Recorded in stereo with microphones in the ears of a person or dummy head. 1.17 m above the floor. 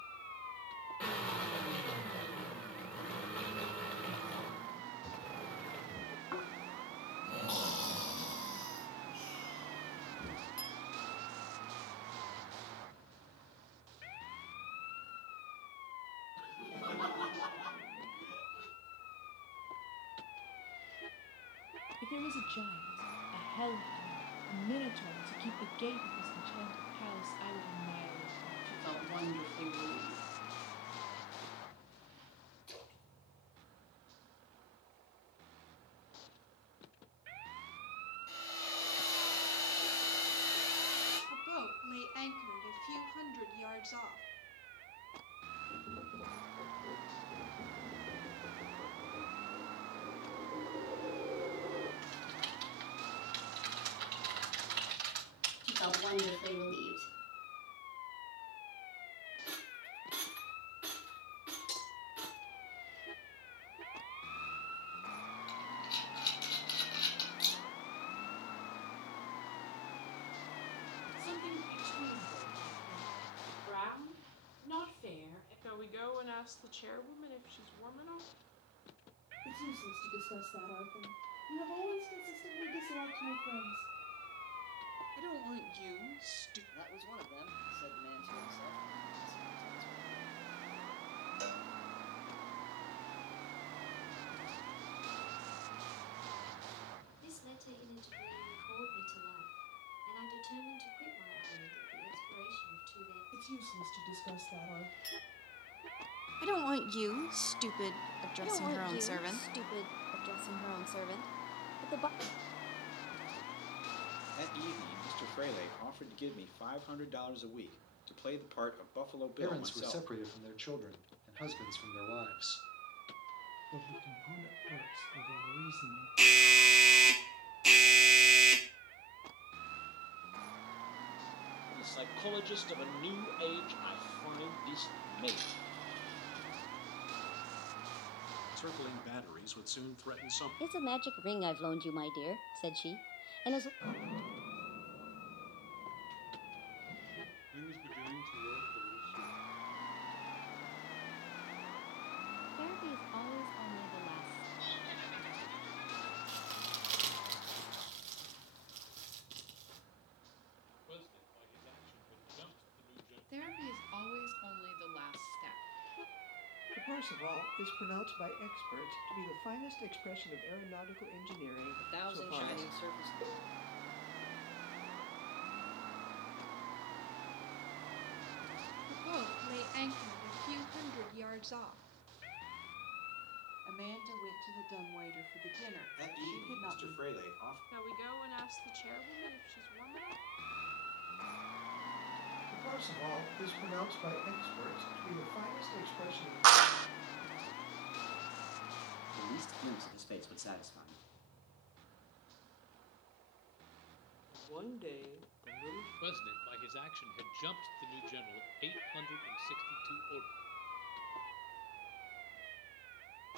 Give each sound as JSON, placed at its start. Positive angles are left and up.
{"t": 1.0, "sound": "a drill", "side_deg": 10, "distance_m": 6.0}
{"t": 6.3, "sound": "snoring", "side_deg": 20, "distance_m": 6.0}
{"t": 10.6, "sound": "a clink", "side_deg": 20, "distance_m": 5.0}
{"t": 16.4, "sound": "laughter", "side_deg": 40, "distance_m": 6.5}
{"t": 22.0, "sound": "a woman speaking", "side_deg": 40, "distance_m": 1.1}
{"t": 28.6, "sound": "a woman speaking", "side_deg": 50, "distance_m": 6.0}
{"t": 32.7, "sound": "a splash", "side_deg": 10, "distance_m": 5.5}
{"t": 38.3, "sound": "a hair dryer", "side_deg": 20, "distance_m": 2.5}
{"t": 41.3, "sound": "a woman speaking", "side_deg": 75, "distance_m": 2.5}
{"t": 45.7, "sound": "tapping", "side_deg": -15, "distance_m": 2.5}
{"t": 52.0, "sound": "typing on a keyboard", "side_deg": -50, "distance_m": 3.0}
{"t": 55.6, "sound": "a woman speaking", "side_deg": 65, "distance_m": 7.0}
{"t": 59.5, "sound": "a rattle", "side_deg": -5, "distance_m": 4.0}
{"t": 61.7, "sound": "breaking glass", "side_deg": 60, "distance_m": 7.0}
{"t": 65.5, "sound": "breathing", "side_deg": 25, "distance_m": 4.0}
{"t": 71.2, "sound": "a woman speaking", "side_deg": 45, "distance_m": 5.0}
{"t": 75.6, "sound": "a woman speaking", "side_deg": 50, "distance_m": 2.0}
{"t": 79.5, "sound": "a woman speaking", "side_deg": 20, "distance_m": 3.5}
{"t": 85.2, "sound": "a woman speaking", "side_deg": -45, "distance_m": 2.5}
{"t": 86.7, "sound": "a man speaking", "side_deg": 45, "distance_m": 1.9}
{"t": 91.4, "sound": "a cowbell", "side_deg": -45, "distance_m": 1.4}
{"t": 97.2, "sound": "a woman speaking", "side_deg": 75, "distance_m": 4.5}
{"t": 103.3, "sound": "a woman speaking", "side_deg": 15, "distance_m": 5.5}
{"t": 105.0, "sound": "a clink", "side_deg": 60, "distance_m": 6.5}
{"t": 106.4, "sound": "a woman speaking", "side_deg": 5, "distance_m": 0.6}
{"t": 108.4, "sound": "a woman speaking", "side_deg": 20, "distance_m": 0.6}
{"t": 112.2, "sound": "a snare drum", "side_deg": 0, "distance_m": 4.0}
{"t": 114.3, "sound": "a man speaking", "side_deg": 50, "distance_m": 1.7}
{"t": 119.4, "sound": "a man speaking", "side_deg": 5, "distance_m": 3.0}
{"t": 123.7, "sound": "a man speaking", "side_deg": -25, "distance_m": 3.5}
{"t": 126.2, "sound": "an alarm", "side_deg": 0, "distance_m": 1.1}
{"t": 131.7, "sound": "a man speaking", "side_deg": 25, "distance_m": 1.7}
{"t": 135.2, "sound": "a dropped coin", "side_deg": -35, "distance_m": 1.3}
{"t": 138.6, "sound": "a man speaking", "side_deg": 80, "distance_m": 1.5}
{"t": 140.6, "sound": "a woman speaking", "side_deg": 20, "distance_m": 0.5}
{"t": 143.8, "sound": "a door slam", "side_deg": 45, "distance_m": 5.0}
{"t": 147.5, "sound": "a man speaking", "side_deg": -40, "distance_m": 3.5}
{"t": 152.6, "sound": "a woman speaking", "side_deg": 55, "distance_m": 0.5}
{"t": 154.6, "sound": "laughter", "side_deg": 45, "distance_m": 4.0}
{"t": 156.3, "sound": "a crack", "side_deg": -35, "distance_m": 2.5}
{"t": 160.9, "sound": "a man speaking", "side_deg": 35, "distance_m": 4.0}
{"t": 163.3, "sound": "a woman speaking", "side_deg": -40, "distance_m": 2.0}
{"t": 166.8, "sound": "a man speaking", "side_deg": 35, "distance_m": 1.6}
{"t": 171.8, "sound": "a man speaking", "side_deg": 40, "distance_m": 1.7}
{"t": 173.2, "sound": "a cowbell", "side_deg": -15, "distance_m": 0.9}
{"t": 178.9, "sound": "a woman speaking", "side_deg": -45, "distance_m": 1.3}
{"t": 183.7, "sound": "a woman speaking", "side_deg": -15, "distance_m": 2.5}
{"t": 186.0, "sound": "a man speaking", "side_deg": 85, "distance_m": 3.0}
{"t": 187.7, "sound": "a woman speaking", "side_deg": 70, "distance_m": 1.3}
{"t": 192.5, "sound": "a man speaking", "side_deg": 25, "distance_m": 4.5}
{"t": 196.4, "sound": "a clap", "side_deg": -70, "distance_m": 0.9}
{"t": 199.2, "sound": "a man speaking", "side_deg": 70, "distance_m": 1.9}
{"t": 204.3, "sound": "a woman speaking", "side_deg": 5, "distance_m": 2.0}
{"t": 206.0, "sound": "a man speaking", "side_deg": 50, "distance_m": 1.1}